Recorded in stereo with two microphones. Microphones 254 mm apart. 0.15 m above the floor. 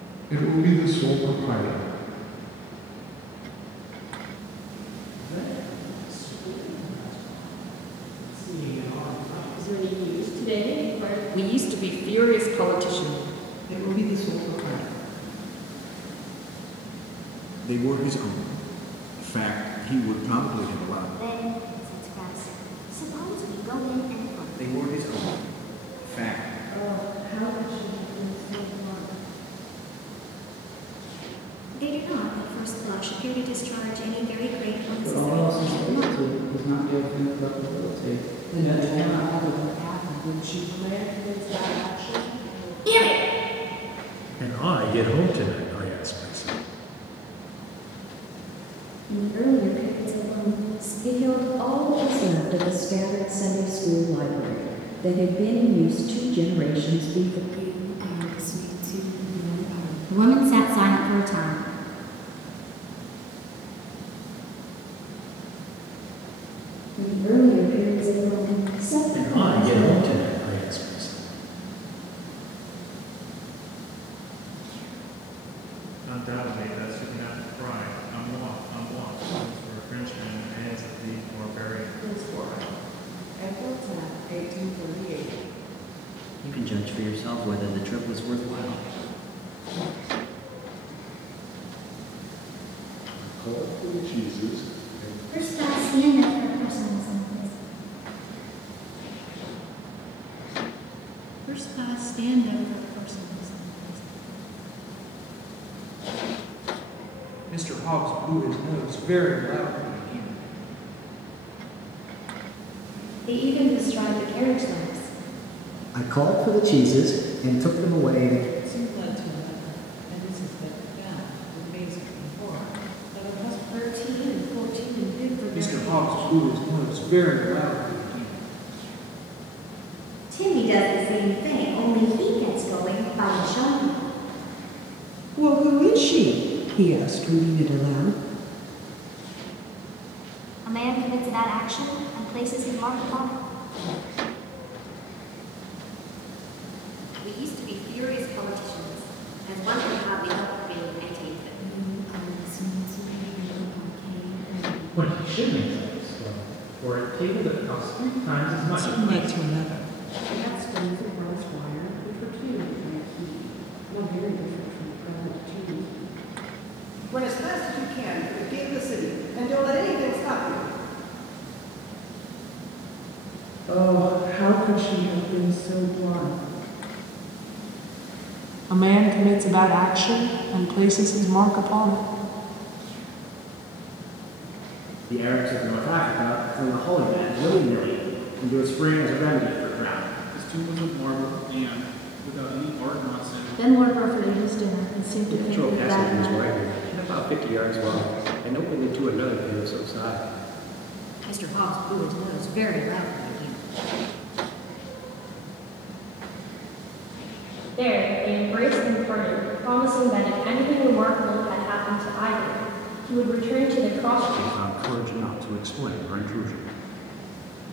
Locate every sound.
0.3 s a man speaking: 45° left (ahead or behind), 3 m
5.2 s a man speaking: 60° left (ahead or behind), 3 m
9.6 s a woman speaking: 35° left (ahead or behind), 2.5 m
11.3 s a woman speaking: 25° left (ahead or behind), 1.5 m
13.7 s a man speaking: 25° left (ahead or behind), 2 m
17.6 s a man speaking: 25° left (ahead or behind), 1.3 m
21.2 s a woman speaking: 10° left (ahead or behind), 1.5 m
24.6 s a man speaking: 5° left (ahead or behind), 3 m
26.7 s a woman speaking: 65° left (ahead or behind), 2.5 m
31.7 s a woman speaking: 35° left (ahead or behind), 1.7 m
35.0 s a man speaking: 50° left (ahead or behind), 3.5 m
38.5 s a woman speaking: 10° left (ahead or behind), 1.7 m
40.7 s a woman speaking: 15° left (ahead or behind), 4 m
42.9 s a shout: 15° right (ahead or behind), 2.5 m
44.4 s a man speaking: 10° left (ahead or behind), 1.5 m
49.1 s a woman speaking: 50° left (ahead or behind), 2 m
51.0 s a woman speaking: 5° right (ahead or behind), 1.8 m
57.5 s a woman speaking: 35° right (ahead or behind), 1.8 m
60.1 s a woman speaking: 30° right (ahead or behind), 1.2 m
67.0 s a woman speaking: 35° left (ahead or behind), 3 m
69.1 s a man speaking: 20° right (ahead or behind), 1.8 m
76.1 s a man speaking: 40° right (ahead or behind), 2.5 m
82.0 s a woman speaking: 30° right (ahead or behind), 4 m
86.4 s a man speaking: 5° left (ahead or behind), 2 m
93.2 s a man speaking: 55° left (ahead or behind), 3 m
95.3 s a woman speaking: 40° right (ahead or behind), 2.0 m
101.5 s a woman speaking: 35° right (ahead or behind), 1.4 m
107.5 s a woman speaking: 5° right (ahead or behind), 2.5 m
113.3 s a woman speaking: 25° left (ahead or behind), 3.5 m
115.9 s a man speaking: 15° left (ahead or behind), 1.2 m
118.6 s a woman speaking: 40° left (ahead or behind), 3.5 m
123.7 s a woman speaking: 10° right (ahead or behind), 1.6 m
125.5 s a woman speaking: 25° right (ahead or behind), 1.8 m
130.3 s a woman speaking: 50° left (ahead or behind), 3.5 m
135.4 s a woman speaking: 30° right (ahead or behind), 1.1 m
140.7 s a woman speaking: 5° right (ahead or behind), 1.3 m
147.2 s a woman speaking: 35° right (ahead or behind), 1.8 m
151.6 s a woman speaking: 60° left (ahead or behind), 2.5 m
155.0 s a man speaking: 20° left (ahead or behind), 2.5 m
158.7 s a woman speaking: centre (ahead or behind), 1.4 m
160.3 s a woman speaking: 35° left (ahead or behind), 3 m
167.1 s a man speaking: centre (ahead or behind), 4.5 m
173.7 s a woman speaking: 45° left (ahead or behind), 2.5 m
178.7 s a woman speaking: 20° right (ahead or behind), 1.0 m
185.1 s a man speaking: 20° left (ahead or behind), 1.3 m
190.3 s a man speaking: 20° right (ahead or behind), 2.0 m
193.6 s a woman speaking: 20° left (ahead or behind), 1.5 m
195.3 s a man speaking: 20° right (ahead or behind), 1.6 m
201.3 s a woman speaking: 40° left (ahead or behind), 1.3 m
207.8 s a woman speaking: 5° right (ahead or behind), 4.5 m
214.4 s a man speaking: 15° right (ahead or behind), 1.2 m